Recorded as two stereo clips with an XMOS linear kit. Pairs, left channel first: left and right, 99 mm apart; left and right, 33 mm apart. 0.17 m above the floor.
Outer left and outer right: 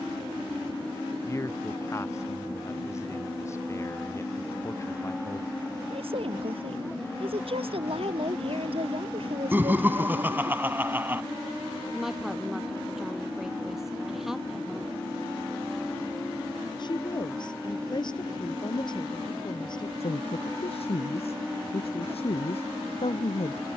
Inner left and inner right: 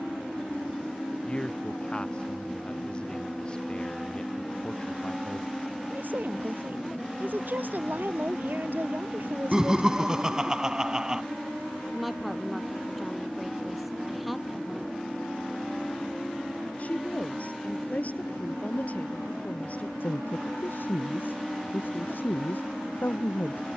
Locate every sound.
1.2 s a man speaking: 30° left (ahead or behind)
5.9 s a woman speaking: 70° right (ahead or behind)
9.5 s laughter: 20° right (ahead or behind)
11.9 s a woman speaking: 5° right (ahead or behind)
16.8 s a woman speaking: 50° left (ahead or behind)
20.0 s a woman speaking: 80° left